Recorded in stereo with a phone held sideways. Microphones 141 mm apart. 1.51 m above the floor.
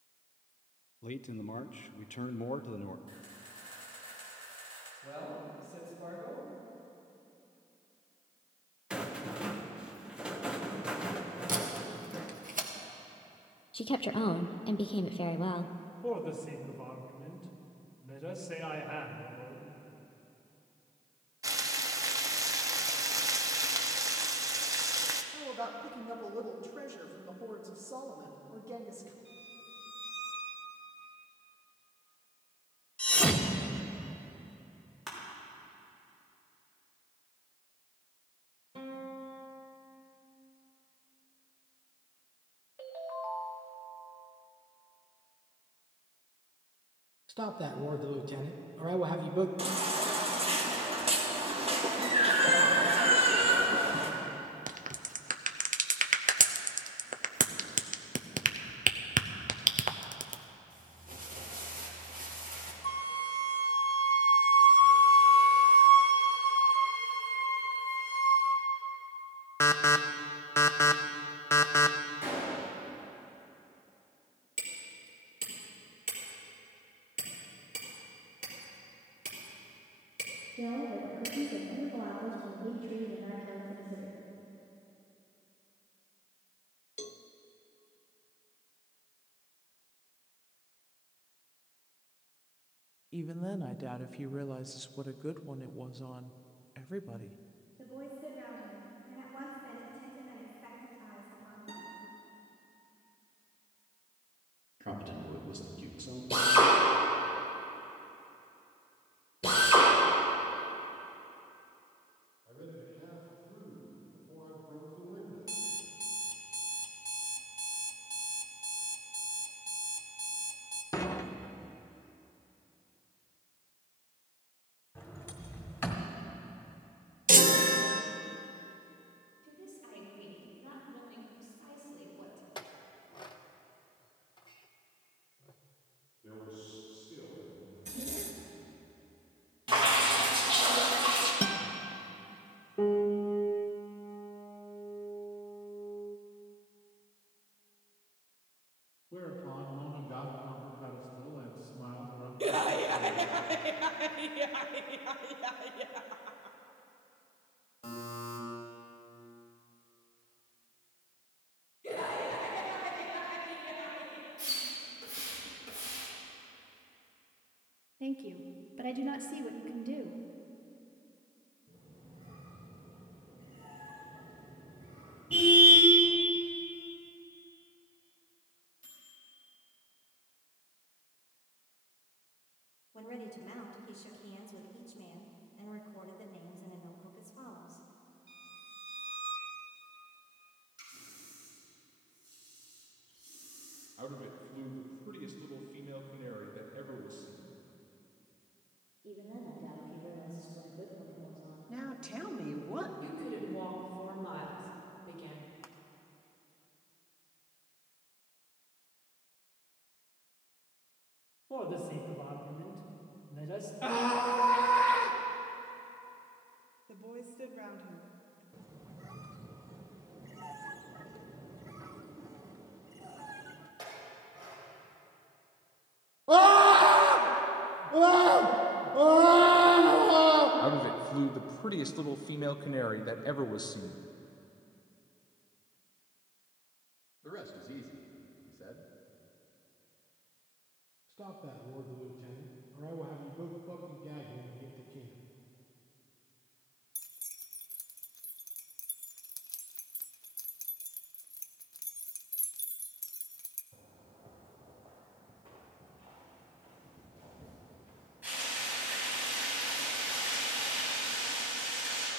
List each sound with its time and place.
1.0 s a man speaking: 60° left (ahead or behind), 0.5 m
3.1 s a camera shutter: 35° left (ahead or behind), 3.5 m
5.0 s a man speaking: 25° right (ahead or behind), 6 m
8.9 s a rattle: 10° right (ahead or behind), 1.1 m
11.5 s tape being pulled: 70° right (ahead or behind), 1.3 m
13.7 s a woman speaking: 40° left (ahead or behind), 0.6 m
16.0 s a woman speaking: 5° right (ahead or behind), 1.9 m
21.4 s frying: 25° right (ahead or behind), 0.7 m
25.3 s a woman speaking: 20° right (ahead or behind), 2 m
29.2 s a violin: 40° left (ahead or behind), 5 m
33.0 s a thud: 10° left (ahead or behind), 1.1 m
35.1 s crushing: centre (ahead or behind), 3.5 m
38.8 s a guitar: 40° right (ahead or behind), 2 m
42.8 s a ringtone: 20° right (ahead or behind), 2 m
47.3 s a man speaking: 35° right (ahead or behind), 1.1 m
49.6 s a baby crying: 45° right (ahead or behind), 1.5 m
54.7 s a crack: 70° right (ahead or behind), 0.6 m
60.7 s crumpling: 85° right, 2.0 m
62.8 s a flute: 45° left (ahead or behind), 2 m
69.6 s an alarm: 20° left (ahead or behind), 0.6 m
72.2 s a gunshot: 15° right (ahead or behind), 5 m
74.6 s hammering: 85° right, 3.5 m
80.6 s a woman speaking: 65° right (ahead or behind), 3 m
87.0 s a cowbell: 55° left (ahead or behind), 0.6 m
93.1 s a woman speaking: centre (ahead or behind), 0.6 m
97.8 s a woman speaking: 15° right (ahead or behind), 3 m
101.7 s a guitar: 50° right (ahead or behind), 3.5 m
104.8 s a man speaking: 75° right (ahead or behind), 3 m
106.3 s a drill: 40° left (ahead or behind), 5.5 m
112.5 s a man speaking: 35° right (ahead or behind), 6 m
115.5 s an alarm clock: 25° right (ahead or behind), 1.2 m
120.9 s dishes clattering: 25° left (ahead or behind), 0.6 m
125.0 s a sliding door: 15° left (ahead or behind), 1.8 m
127.3 s a chime: 75° right (ahead or behind), 0.8 m
129.4 s a woman speaking: 60° right (ahead or behind), 7 m
132.6 s a clink: 35° left (ahead or behind), 0.8 m
136.2 s a man speaking: 10° right (ahead or behind), 5 m
137.8 s a zipper: 55° right (ahead or behind), 1.3 m
139.7 s dripping: 35° right (ahead or behind), 2.0 m
141.4 s a guitar: 10° left (ahead or behind), 0.9 m
142.8 s a piano: 25° left (ahead or behind), 1.4 m
149.1 s a man speaking: 25° left (ahead or behind), 2.5 m
152.4 s laughter: 45° right (ahead or behind), 1.0 m
157.8 s a buzzer: 40° left (ahead or behind), 3.5 m
161.8 s laughter: 60° left (ahead or behind), 2 m
164.4 s a splash: 25° right (ahead or behind), 4 m
168.0 s a woman speaking: 75° right (ahead or behind), 1.1 m
171.7 s a squeak: 80° right, 6 m
175.3 s a car horn: 35° left (ahead or behind), 4.5 m
178.8 s a microwave: 85° right, 5 m
182.9 s a woman speaking: 50° left (ahead or behind), 2 m
188.3 s a violin: 50° left (ahead or behind), 2.0 m
190.8 s a running tap: 30° right (ahead or behind), 5.5 m
194.0 s a man speaking: 70° right (ahead or behind), 1.7 m
199.0 s a woman speaking: 85° right, 3 m
201.7 s a woman speaking: 5° right (ahead or behind), 1.5 m
203.0 s a woman speaking: 35° left (ahead or behind), 4 m
205.6 s crushing: 20° left (ahead or behind), 0.7 m
211.5 s a woman speaking: 30° left (ahead or behind), 3 m
213.8 s a scream: 15° left (ahead or behind), 2 m
216.9 s a woman speaking: 65° right (ahead or behind), 1.2 m
218.5 s a squeak: 25° right (ahead or behind), 0.6 m
223.8 s a clink: 30° right (ahead or behind), 4.5 m
226.3 s a scream: 35° right (ahead or behind), 1.1 m
230.6 s a man speaking: 30° left (ahead or behind), 0.6 m
237.2 s a man speaking: 25° left (ahead or behind), 1.9 m
241.1 s a man speaking: 25° right (ahead or behind), 1.1 m
246.9 s keys jangling: 25° left (ahead or behind), 0.5 m
253.7 s footsteps: 50° right (ahead or behind), 3 m; by 259.2 s 20° right (ahead or behind), 7 m
258.2 s frying: 15° right (ahead or behind), 6.5 m